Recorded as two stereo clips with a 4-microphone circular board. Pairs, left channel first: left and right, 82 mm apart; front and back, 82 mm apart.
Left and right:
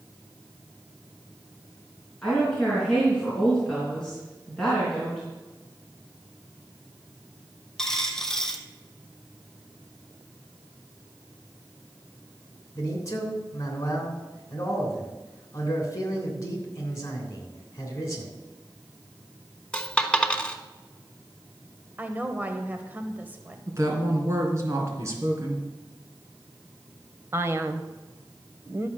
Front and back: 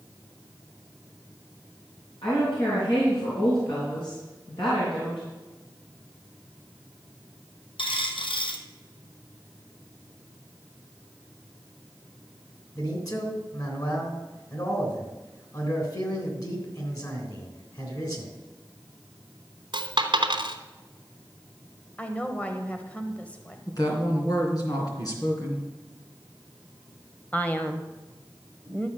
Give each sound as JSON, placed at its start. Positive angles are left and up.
{"t": 2.2, "sound": "a woman speaking", "azimuth_deg": 10, "distance_m": 4.0}
{"t": 7.8, "sound": "a dropped coin", "azimuth_deg": 5, "distance_m": 1.3}
{"t": 12.8, "sound": "a man speaking", "azimuth_deg": 40, "distance_m": 3.0}
{"t": 19.7, "sound": "a dropped coin", "azimuth_deg": 170, "distance_m": 1.1}
{"t": 22.0, "sound": "a woman speaking", "azimuth_deg": -45, "distance_m": 1.0}
{"t": 23.7, "sound": "a woman speaking", "azimuth_deg": -35, "distance_m": 3.0}
{"t": 27.3, "sound": "a man speaking", "azimuth_deg": -55, "distance_m": 1.0}